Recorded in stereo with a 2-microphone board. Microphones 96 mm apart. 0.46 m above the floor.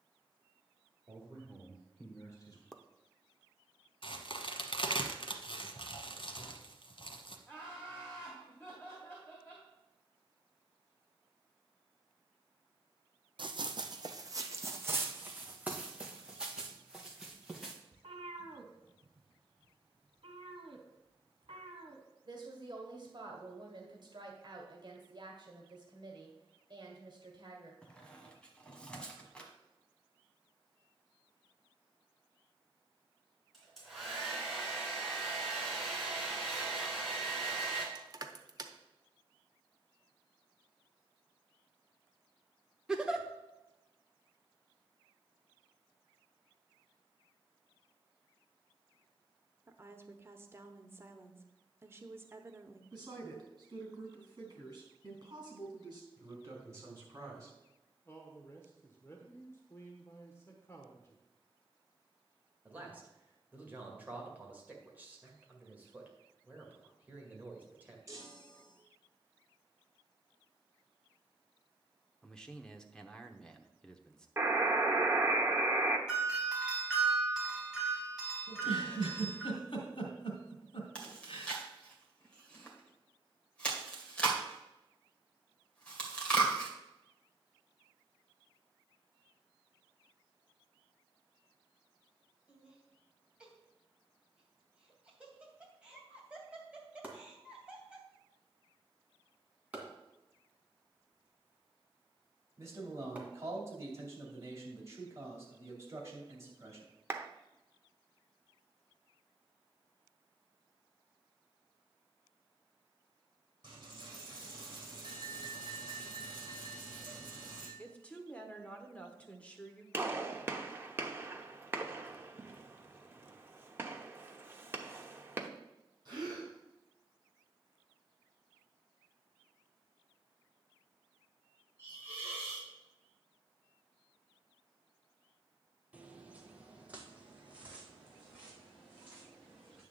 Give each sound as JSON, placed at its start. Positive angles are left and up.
{"t": 1.1, "sound": "a man speaking", "side_deg": -30, "distance_m": 1.9}
{"t": 2.7, "sound": "a pop", "side_deg": 5, "distance_m": 0.7}
{"t": 4.0, "sound": "a crack", "side_deg": 65, "distance_m": 1.0}
{"t": 7.5, "sound": "laughter", "side_deg": 10, "distance_m": 2.5}
{"t": 13.4, "sound": "running footsteps", "side_deg": -60, "distance_m": 0.8}
{"t": 17.9, "sound": "a cat meowing", "side_deg": -75, "distance_m": 1.5}
{"t": 22.2, "sound": "a woman speaking", "side_deg": -50, "distance_m": 1.8}
{"t": 27.8, "sound": "a squeak", "side_deg": 10, "distance_m": 1.4}
{"t": 33.5, "sound": "a hair dryer", "side_deg": -5, "distance_m": 3.5}
{"t": 38.0, "sound": "crushing", "side_deg": -40, "distance_m": 0.9}
{"t": 42.9, "sound": "a giggle", "side_deg": -5, "distance_m": 1.0}
{"t": 49.7, "sound": "a woman speaking", "side_deg": -25, "distance_m": 1.0}
{"t": 52.9, "sound": "a woman speaking", "side_deg": -45, "distance_m": 4.0}
{"t": 56.2, "sound": "a man speaking", "side_deg": -30, "distance_m": 4.0}
{"t": 58.0, "sound": "a man speaking", "side_deg": 25, "distance_m": 1.2}
{"t": 62.6, "sound": "a man speaking", "side_deg": -15, "distance_m": 2.0}
{"t": 68.1, "sound": "a chime", "side_deg": -35, "distance_m": 1.9}
{"t": 72.2, "sound": "a man speaking", "side_deg": 10, "distance_m": 0.8}
{"t": 74.4, "sound": "a buzzer", "side_deg": -25, "distance_m": 1.4}
{"t": 76.1, "sound": "a doorbell", "side_deg": -5, "distance_m": 3.0}
{"t": 78.5, "sound": "a giggle", "side_deg": 70, "distance_m": 2.0}
{"t": 81.0, "sound": "chewing", "side_deg": 10, "distance_m": 1.9}
{"t": 92.5, "sound": "laughter", "side_deg": -10, "distance_m": 2.5}
{"t": 97.0, "sound": "chopping", "side_deg": -15, "distance_m": 2.0}
{"t": 102.6, "sound": "a man speaking", "side_deg": -30, "distance_m": 2.5}
{"t": 107.1, "sound": "a clap", "side_deg": -25, "distance_m": 0.8}
{"t": 113.6, "sound": "a dropped coin", "side_deg": -45, "distance_m": 2.5}
{"t": 117.8, "sound": "a woman speaking", "side_deg": 15, "distance_m": 1.2}
{"t": 119.9, "sound": "a gunshot", "side_deg": -20, "distance_m": 0.9}
{"t": 126.0, "sound": "a gasp", "side_deg": -40, "distance_m": 5.0}
{"t": 131.8, "sound": "a hiss", "side_deg": -25, "distance_m": 4.0}
{"t": 135.9, "sound": "footsteps", "side_deg": -15, "distance_m": 0.8}